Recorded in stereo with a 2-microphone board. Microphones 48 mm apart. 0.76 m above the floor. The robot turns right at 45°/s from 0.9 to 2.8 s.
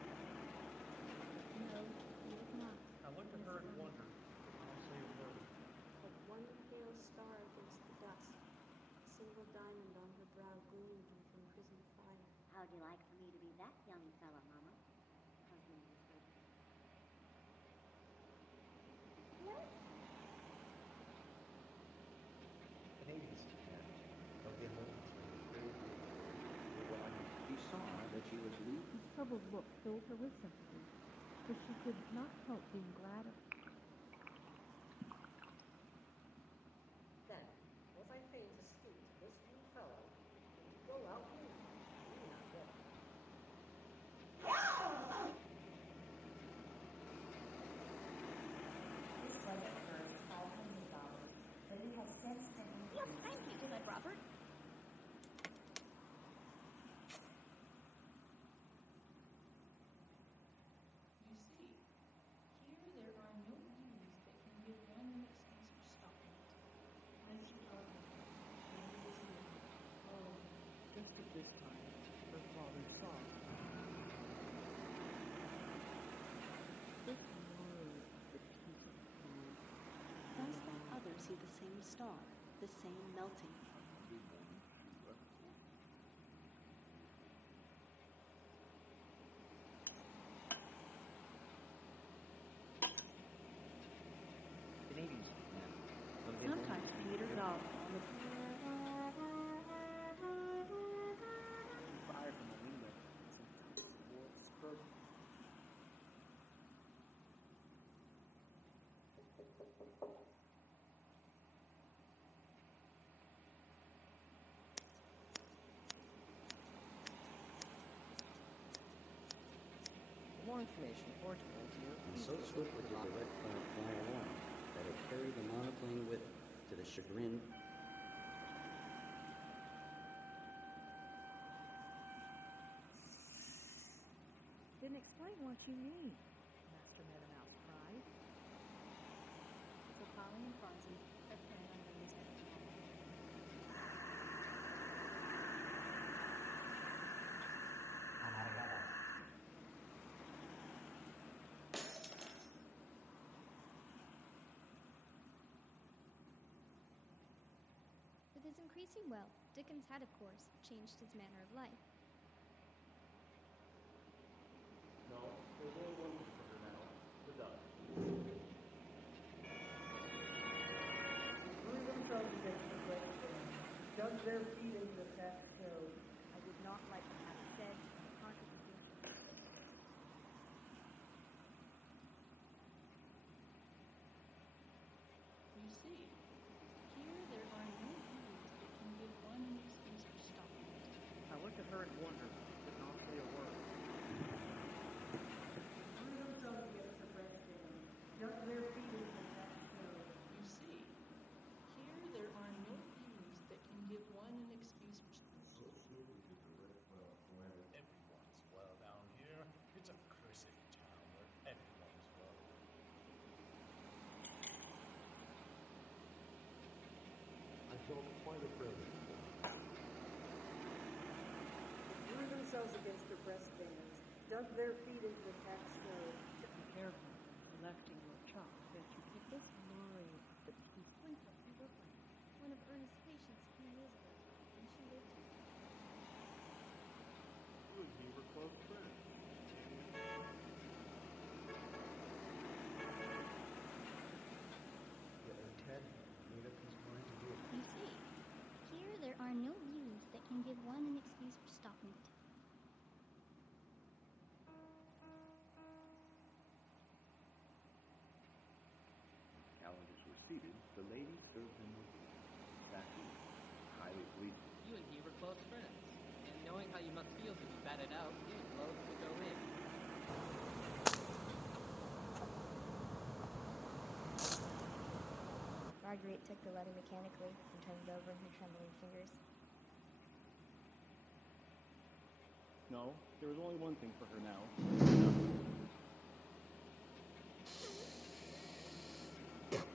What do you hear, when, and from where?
1.6 s a woman speaking: 125° right, 1.4 m; by 4.0 s 65° right, 1.4 m
3.0 s a man speaking: 30° right (ahead or behind), 4 m
6.0 s a woman speaking: 75° right (ahead or behind), 3 m
12.5 s a woman speaking: 40° left (ahead or behind), 2 m
19.4 s a child speaking: 60° right (ahead or behind), 1.6 m
23.0 s a man speaking: 75° right (ahead or behind), 3 m
27.4 s a man speaking: 5° right (ahead or behind), 2.0 m
28.9 s a woman speaking: 45° left (ahead or behind), 0.8 m
33.5 s a gasp: 30° right (ahead or behind), 1.6 m
37.3 s a man speaking: 65° left (ahead or behind), 4 m
43.0 s a zipper: 55° right (ahead or behind), 1.0 m
49.2 s a woman speaking: 45° left (ahead or behind), 5 m
52.9 s a woman speaking: 20° right (ahead or behind), 1.5 m
55.2 s crushing: 10° left (ahead or behind), 0.7 m
57.1 s tearing paper: 5° left (ahead or behind), 3.5 m
61.2 s a woman speaking: 5° left (ahead or behind), 4.5 m
67.2 s a woman speaking: 85° left, 9 m
70.9 s a woman speaking: 50° right (ahead or behind), 1.2 m
73.5 s knocking: 45° left (ahead or behind), 5.5 m
77.1 s a woman speaking: 25° left (ahead or behind), 0.8 m
80.3 s a woman speaking: 5° right (ahead or behind), 1.6 m
83.7 s a man speaking: 50° right (ahead or behind), 1.8 m
89.9 s a crack: 40° left (ahead or behind), 0.8 m
94.9 s a man speaking: 20° right (ahead or behind), 0.9 m
96.4 s a woman speaking: 25° right (ahead or behind), 1.8 m
98.1 s a flute: 5° left (ahead or behind), 1.0 m
101.9 s a man speaking: 60° left (ahead or behind), 1.4 m
103.8 s a cowbell: 55° left (ahead or behind), 0.8 m
109.2 s knocking: 70° left (ahead or behind), 3 m
114.8 s scissors: 5° right (ahead or behind), 0.8 m
120.4 s a man speaking: 10° left (ahead or behind), 0.8 m
122.0 s a man speaking: centre (ahead or behind), 1.7 m
127.5 s a trumpet: 40° right (ahead or behind), 1.2 m
132.9 s a hiss: 60° left (ahead or behind), 1.3 m
134.8 s a woman speaking: 45° right (ahead or behind), 0.5 m
139.9 s a woman speaking: 60° left (ahead or behind), 2.0 m
143.7 s breathing: 80° left, 3 m
148.2 s a man speaking: 35° right (ahead or behind), 4.5 m
151.7 s breaking glass: centre (ahead or behind), 4 m
158.3 s a woman speaking: 5° right (ahead or behind), 0.9 m
165.1 s a man speaking: 65° right (ahead or behind), 3.5 m
167.8 s a door slam: 55° right (ahead or behind), 1.2 m
169.4 s a car horn: 25° left (ahead or behind), 6.5 m
171.4 s a woman speaking: 40° right (ahead or behind), 4 m
176.3 s a woman speaking: 40° left (ahead or behind), 0.6 m
179.0 s breaking glass: 35° right (ahead or behind), 4 m
185.6 s a woman speaking: 15° right (ahead or behind), 2 m
191.3 s a man speaking: 40° left (ahead or behind), 1.1 m
194.1 s running footsteps: 20° right (ahead or behind), 0.8 m; by 195.7 s 60° right (ahead or behind), 2 m
195.8 s a woman speaking: 25° left (ahead or behind), 8 m
200.3 s a woman speaking: centre (ahead or behind), 3.5 m
205.3 s a man speaking: 65° left (ahead or behind), 9 m
207.7 s a man speaking: 15° left (ahead or behind), 3.5 m
214.1 s keys jangling: 30° left (ahead or behind), 2.5 m
217.7 s a man speaking: centre (ahead or behind), 3 m
219.4 s a snare drum: 60° left (ahead or behind), 0.9 m
221.9 s a woman speaking: 60° right (ahead or behind), 2.5 m
226.6 s a woman speaking: 25° left (ahead or behind), 1.2 m
229.3 s a woman speaking: 35° right (ahead or behind), 0.6 m
231.0 s a woman speaking: 10° right (ahead or behind), 0.8 m
237.7 s a man speaking: 55° left (ahead or behind), 2.5 m
239.9 s a car horn: 5° right (ahead or behind), 6.5 m
245.2 s a man speaking: 15° left (ahead or behind), 3 m
247.5 s a woman speaking: 20° right (ahead or behind), 0.6 m
254.5 s a piano: 70° left (ahead or behind), 1.7 m
259.3 s a man speaking: 35° left (ahead or behind), 1.9 m
264.6 s a man speaking: 20° left (ahead or behind), 1.4 m
270.1 s a splash: 5° left (ahead or behind), 0.5 m
275.8 s a woman speaking: 5° right (ahead or behind), 1.2 m
282.7 s a man speaking: 30° right (ahead or behind), 0.6 m
284.6 s a door slam: 5° right (ahead or behind), 0.7 m
287.5 s breathing: 5° right (ahead or behind), 1.1 m